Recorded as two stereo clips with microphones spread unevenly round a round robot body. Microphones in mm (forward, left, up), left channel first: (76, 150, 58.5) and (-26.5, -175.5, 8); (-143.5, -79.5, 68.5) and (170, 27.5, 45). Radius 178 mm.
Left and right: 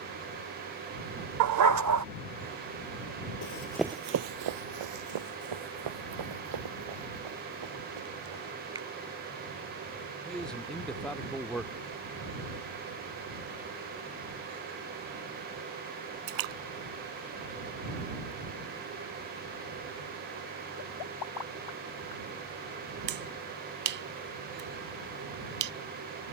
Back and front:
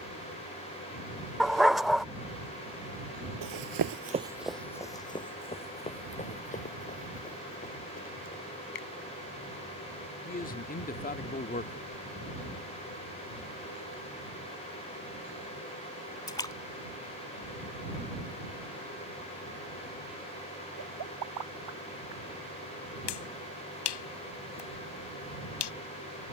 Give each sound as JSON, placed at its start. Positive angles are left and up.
{"t": 1.4, "sound": "a dog barking", "azimuth_deg": -70}
{"t": 3.4, "sound": "running footsteps", "azimuth_deg": 40}
{"t": 8.8, "sound": "a finger snap", "azimuth_deg": 170}
{"t": 10.2, "sound": "a man speaking", "azimuth_deg": 180}
{"t": 16.3, "sound": "a splash", "azimuth_deg": -80}
{"t": 20.8, "sound": "a pop", "azimuth_deg": 50}
{"t": 23.1, "sound": "a finger snap", "azimuth_deg": -165}